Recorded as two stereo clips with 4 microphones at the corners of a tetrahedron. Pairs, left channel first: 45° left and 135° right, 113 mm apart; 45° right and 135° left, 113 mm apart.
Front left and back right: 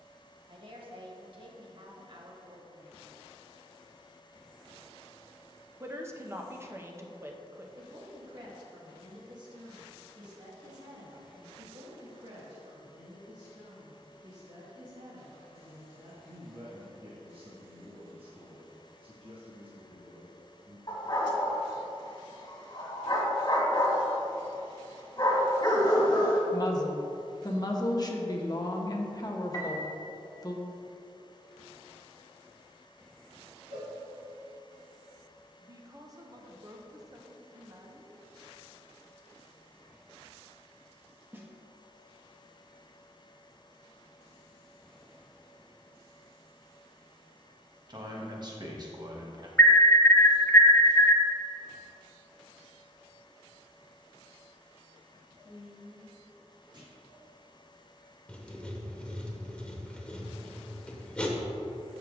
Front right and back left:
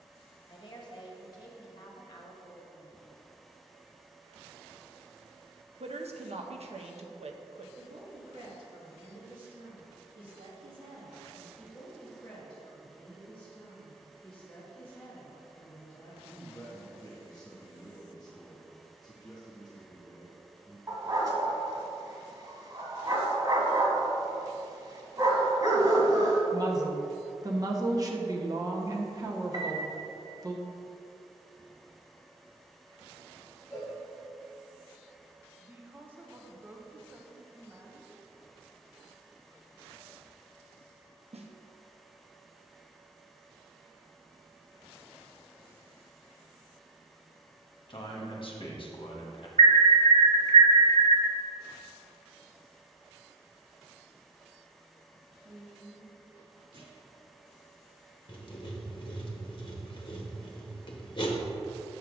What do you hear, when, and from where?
0.5 s a woman speaking: 95° right, 1.3 m
5.8 s a woman speaking: 155° left, 0.8 m
7.8 s a woman speaking: 175° left, 1.8 m
11.6 s a woman speaking: 110° right, 1.8 m
16.2 s a man speaking: 100° right, 1.6 m
20.9 s a dog barking: 90° left, 1.7 m
26.5 s a woman speaking: 90° left, 0.9 m
29.5 s a piano: 90° left, 1.0 m
33.7 s a cowbell: 105° right, 2.5 m
35.6 s a woman speaking: 165° right, 0.7 m
41.3 s a snare drum: 155° left, 0.8 m
47.9 s a man speaking: 85° right, 1.2 m
49.6 s an alarm: 120° left, 0.8 m
55.4 s a woman speaking: 45° left, 1.2 m
56.7 s a clunk: 175° left, 1.4 m
58.3 s writing: 35° right, 1.0 m